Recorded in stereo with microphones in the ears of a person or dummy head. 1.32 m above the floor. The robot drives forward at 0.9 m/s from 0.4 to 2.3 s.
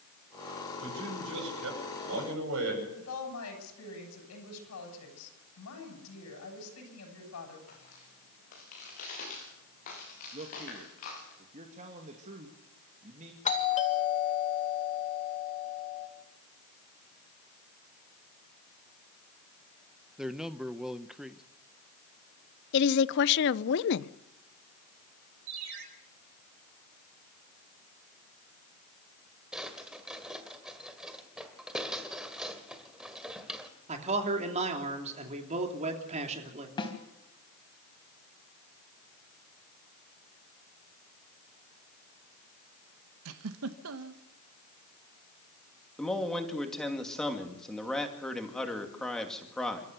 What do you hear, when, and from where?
0.8 s a man speaking: 70° right (ahead or behind), 9 m; by 2.9 s 75° right (ahead or behind), 9 m
3.0 s a woman speaking: 85° left, 8 m
7.7 s footsteps: 40° left (ahead or behind), 6 m
10.3 s a man speaking: 40° right (ahead or behind), 2 m
13.4 s a doorbell: 35° left (ahead or behind), 2.5 m
20.2 s a man speaking: centre (ahead or behind), 0.8 m
22.7 s a woman speaking: 55° left (ahead or behind), 0.7 m
25.5 s a ringtone: 75° right (ahead or behind), 7.5 m
29.5 s a drawer: 5° right (ahead or behind), 1.9 m
33.9 s a man speaking: 40° right (ahead or behind), 3 m
36.8 s a snare drum: 25° left (ahead or behind), 3.5 m
43.2 s a giggle: 80° right, 1.3 m
46.0 s a man speaking: 5° left (ahead or behind), 2.5 m